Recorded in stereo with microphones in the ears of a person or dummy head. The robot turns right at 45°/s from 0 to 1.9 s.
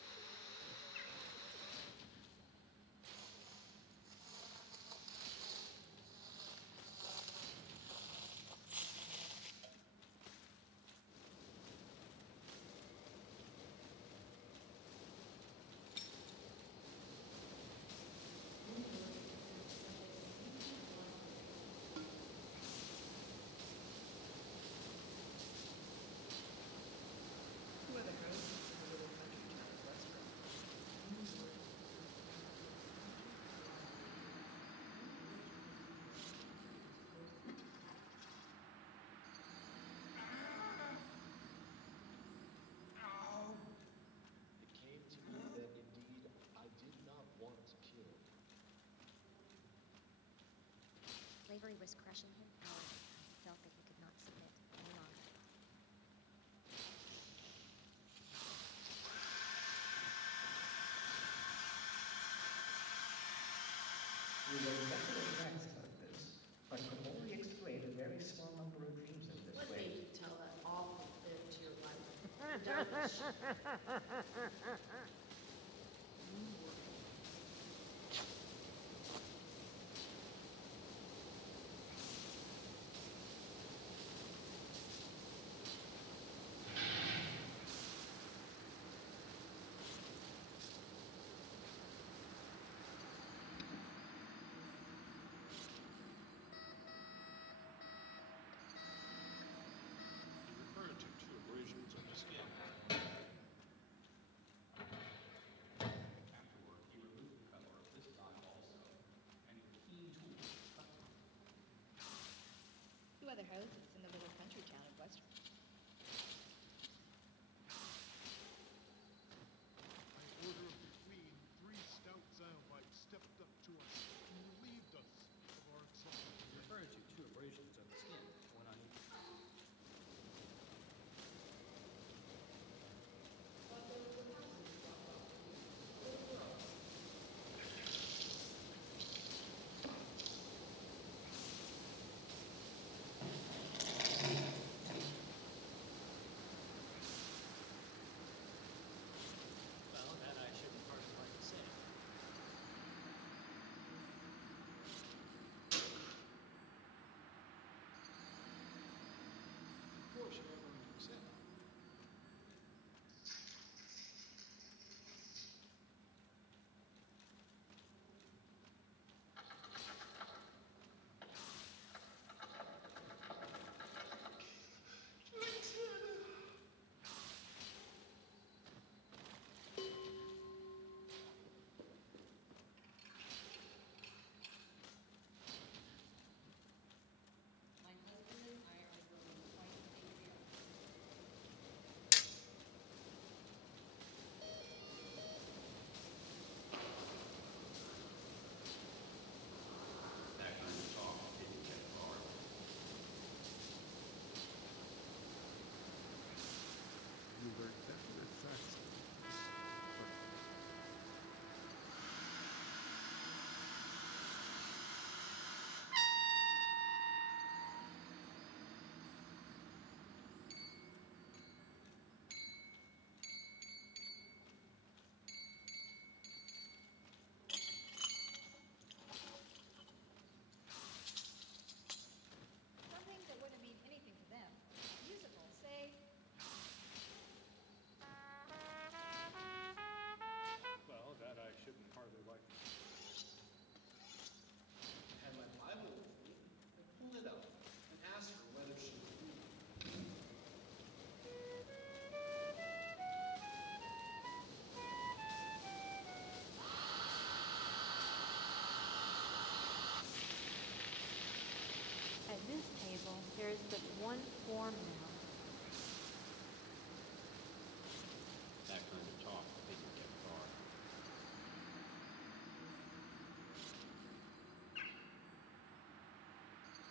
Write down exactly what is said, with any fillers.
Where the roses in the little country town restaurant. It came to me that indeed I did not want to kill. Slavery was crushing him hourly. He felt that he could not submit any longer. We will never have facts about this, but could only explain a very small number of dreams in this what way. What made you tell that awful fib to your wife? Devilish. Referred to two abrasions of the skin. Afterward, he removed the cover of this die also, and with a keen tool cut from it. Two other houses in the little country town of Western. By order of the Queen, three stout Zyobites stepped up to us and relieved us of our exhaustion. Referred to two abrasions of the skin when uneven. Thought there was a parcel we dropped off for you. A little girl. Well, that I shouldn't hardly like to say. Of course you are going to accept. My husband and I are growing quite patriotic. That kind of talk didn't get far. We learned definite facts about this, but something that wouldn't mean anything to them. Musical, say. Well, that I shouldn't hardly like to say. I had my Bible with me. I pulled it out and asked her whether she would read. At this table, there is but one form now. That kind of talk didn't get far.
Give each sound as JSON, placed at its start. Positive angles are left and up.
{"t": 0.9, "sound": "a bird", "side_deg": 50, "distance_m": 2.0}
{"t": 3.0, "sound": "footsteps", "side_deg": -25, "distance_m": 4.5}
{"t": 9.6, "sound": "a cowbell", "side_deg": -35, "distance_m": 0.9}
{"t": 15.9, "sound": "keys jangling", "side_deg": 30, "distance_m": 1.3}
{"t": 18.6, "sound": "a woman speaking", "side_deg": -60, "distance_m": 6.0}
{"t": 22.0, "sound": "a snare drum", "side_deg": -75, "distance_m": 3.5}
{"t": 27.9, "sound": "a woman speaking", "side_deg": -40, "distance_m": 3.5}
{"t": 30.9, "sound": "a woman speaking", "side_deg": -15, "distance_m": 8.5}
{"t": 37.4, "sound": "a toilet flushing", "side_deg": 45, "distance_m": 1.5}
{"t": 40.1, "sound": "a shout", "side_deg": 50, "distance_m": 2.5}
{"t": 44.6, "sound": "a man speaking", "side_deg": -25, "distance_m": 2.5}
{"t": 51.5, "sound": "a woman speaking", "side_deg": 60, "distance_m": 0.5}
{"t": 57.0, "sound": "footsteps", "side_deg": -5, "distance_m": 2.0}
{"t": 59.0, "sound": "a hair dryer", "side_deg": 45, "distance_m": 1.5}
{"t": 64.5, "sound": "a man speaking", "side_deg": 15, "distance_m": 7.5}
{"t": 69.5, "sound": "a woman speaking", "side_deg": -60, "distance_m": 5.0}
{"t": 72.2, "sound": "laughter", "side_deg": -10, "distance_m": 0.6}
{"t": 76.2, "sound": "a woman speaking", "side_deg": 30, "distance_m": 0.5}
{"t": 77.8, "sound": "tearing paper", "side_deg": -20, "distance_m": 0.6}
{"t": 86.6, "sound": "a door slam", "side_deg": -80, "distance_m": 3.5}
{"t": 93.5, "sound": "an alarm", "side_deg": 55, "distance_m": 1.5}
{"t": 100.5, "sound": "a man speaking", "side_deg": -50, "distance_m": 2.0}
{"t": 102.0, "sound": "a cupboard door", "side_deg": 25, "distance_m": 1.6}
{"t": 106.3, "sound": "a man speaking", "side_deg": -35, "distance_m": 10.0}
{"t": 110.9, "sound": "a whoosh", "side_deg": -15, "distance_m": 7.5}
{"t": 113.2, "sound": "a woman speaking", "side_deg": -30, "distance_m": 1.6}
{"t": 115.3, "sound": "a bird", "side_deg": 25, "distance_m": 2.0}
{"t": 120.1, "sound": "a man speaking", "side_deg": 60, "distance_m": 1.1}
{"t": 126.4, "sound": "a man speaking", "side_deg": 40, "distance_m": 1.6}
{"t": 127.9, "sound": "a gasp", "side_deg": -65, "distance_m": 8.5}
{"t": 133.7, "sound": "a woman speaking", "side_deg": -45, "distance_m": 8.0}
{"t": 137.5, "sound": "a running tap", "side_deg": -35, "distance_m": 6.5}
{"t": 139.7, "sound": "a thud", "side_deg": -70, "distance_m": 5.0}
{"t": 143.2, "sound": "dripping", "side_deg": -20, "distance_m": 7.0}
{"t": 149.9, "sound": "a man speaking", "side_deg": -65, "distance_m": 2.0}
{"t": 155.7, "sound": "a gunshot", "side_deg": -80, "distance_m": 2.0}
{"t": 159.9, "sound": "a man speaking", "side_deg": -55, "distance_m": 4.0}
{"t": 163.1, "sound": "scissors", "side_deg": -75, "distance_m": 8.5}
{"t": 169.4, "sound": "a squeak", "side_deg": 5, "distance_m": 6.5}
{"t": 174.4, "sound": "a sneeze", "side_deg": -50, "distance_m": 3.5}
{"t": 179.8, "sound": "a bell", "side_deg": 35, "distance_m": 1.4}
{"t": 181.4, "sound": "footsteps", "side_deg": -50, "distance_m": 2.5}
{"t": 182.8, "sound": "a dropped coin", "side_deg": -40, "distance_m": 6.0}
{"t": 187.8, "sound": "a woman speaking", "side_deg": -45, "distance_m": 8.5}
{"t": 192.1, "sound": "hammering", "side_deg": 50, "distance_m": 0.5}
{"t": 194.4, "sound": "a doorbell", "side_deg": -25, "distance_m": 1.9}
{"t": 196.7, "sound": "a dropped coin", "side_deg": -55, "distance_m": 5.5}
{"t": 200.4, "sound": "a man speaking", "side_deg": -60, "distance_m": 5.0}
{"t": 207.3, "sound": "a man speaking", "side_deg": 75, "distance_m": 0.7}
{"t": 209.2, "sound": "a trumpet", "side_deg": 5, "distance_m": 0.6}
{"t": 211.8, "sound": "a hair dryer", "side_deg": -70, "distance_m": 9.5}
{"t": 215.9, "sound": "a trumpet", "side_deg": -60, "distance_m": 1.1}
{"t": 220.5, "sound": "a clink", "side_deg": -80, "distance_m": 4.5}
{"t": 227.5, "sound": "cutlery clinking", "side_deg": 0, "distance_m": 1.5}
{"t": 232.9, "sound": "a woman speaking", "side_deg": -35, "distance_m": 1.8}
{"t": 238.0, "sound": "a trumpet", "side_deg": -10, "distance_m": 0.7}
{"t": 240.9, "sound": "a man speaking", "side_deg": 10, "distance_m": 2.0}
{"t": 242.8, "sound": "cutlery clinking", "side_deg": 15, "distance_m": 0.8}
{"t": 245.1, "sound": "a man speaking", "side_deg": -55, "distance_m": 5.0}
{"t": 249.8, "sound": "an alarm", "side_deg": -85, "distance_m": 8.0}
{"t": 251.2, "sound": "a flute", "side_deg": -5, "distance_m": 0.7}
{"t": 256.6, "sound": "a hair dryer", "side_deg": -20, "distance_m": 0.8}
{"t": 260.1, "sound": "frying", "side_deg": 5, "distance_m": 0.8}
{"t": 262.3, "sound": "a woman speaking", "side_deg": 10, "distance_m": 1.2}
{"t": 268.7, "sound": "a man speaking", "side_deg": -25, "distance_m": 1.7}
{"t": 274.8, "sound": "a bird", "side_deg": 40, "distance_m": 3.5}